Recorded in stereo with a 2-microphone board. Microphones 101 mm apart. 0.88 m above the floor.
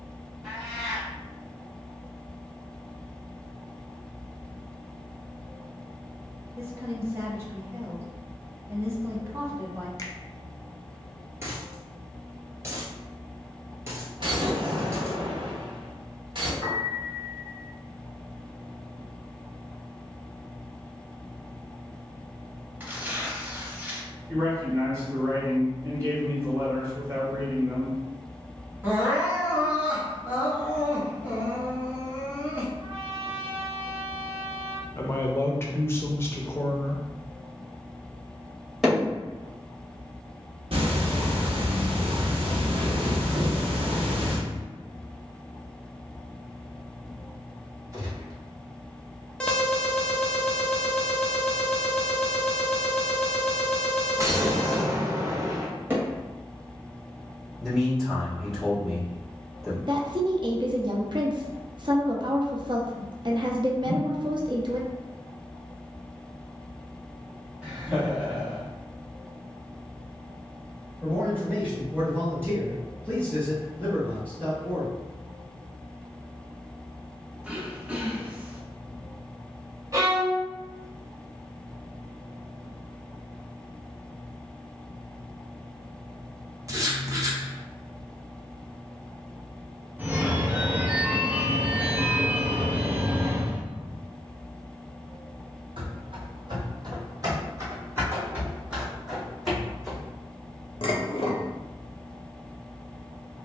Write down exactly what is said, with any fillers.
This cunning savage prevailed, and this blade profited by... He recognized the writing and gave me the letters without reading them. Am I allowed to do so, Mister Coroner? In the meantime, he told me that that seeming ape is a young prince, son of a powerful sultan, and has been metamorphosed into an... For more information or to volunteer, please visit LibriVox dot org.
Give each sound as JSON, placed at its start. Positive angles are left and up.
{"t": 0.4, "sound": "a cat meowing", "side_deg": 0, "distance_m": 1.9}
{"t": 6.6, "sound": "a woman speaking", "side_deg": -25, "distance_m": 1.0}
{"t": 10.0, "sound": "a finger snap", "side_deg": 35, "distance_m": 0.5}
{"t": 11.4, "sound": "a dropped coin", "side_deg": -30, "distance_m": 1.5}
{"t": 14.2, "sound": "an explosion", "side_deg": -55, "distance_m": 1.2}
{"t": 16.6, "sound": "a piano", "side_deg": 30, "distance_m": 1.8}
{"t": 22.8, "sound": "tearing paper", "side_deg": -15, "distance_m": 0.8}
{"t": 24.3, "sound": "a man speaking", "side_deg": -30, "distance_m": 1.1}
{"t": 28.8, "sound": "crying", "side_deg": -15, "distance_m": 1.1}
{"t": 32.8, "sound": "a trumpet", "side_deg": -70, "distance_m": 1.4}
{"t": 35.0, "sound": "a man speaking", "side_deg": 25, "distance_m": 0.5}
{"t": 38.8, "sound": "hammering", "side_deg": -5, "distance_m": 1.7}
{"t": 40.7, "sound": "ticking", "side_deg": -65, "distance_m": 0.7}
{"t": 47.9, "sound": "a gunshot", "side_deg": -35, "distance_m": 1.1}
{"t": 49.4, "sound": "an alarm", "side_deg": 10, "distance_m": 0.9}
{"t": 54.2, "sound": "an explosion", "side_deg": -30, "distance_m": 0.6}
{"t": 55.9, "sound": "hammering", "side_deg": -20, "distance_m": 1.3}
{"t": 57.6, "sound": "a man speaking", "side_deg": 0, "distance_m": 1.9}
{"t": 59.9, "sound": "a woman speaking", "side_deg": -50, "distance_m": 0.6}
{"t": 63.8, "sound": "a thud", "side_deg": -30, "distance_m": 1.0}
{"t": 67.6, "sound": "laughter", "side_deg": -10, "distance_m": 1.7}
{"t": 71.0, "sound": "a man speaking", "side_deg": 10, "distance_m": 2.0}
{"t": 77.4, "sound": "throat clearing", "side_deg": -15, "distance_m": 0.5}
{"t": 79.9, "sound": "a violin", "side_deg": -35, "distance_m": 0.8}
{"t": 86.7, "sound": "writing", "side_deg": -35, "distance_m": 0.7}
{"t": 90.0, "sound": "a phone ringing", "side_deg": -15, "distance_m": 0.6}
{"t": 95.8, "sound": "running footsteps", "side_deg": -60, "distance_m": 1.7}
{"t": 100.8, "sound": "dishes clattering", "side_deg": 60, "distance_m": 0.7}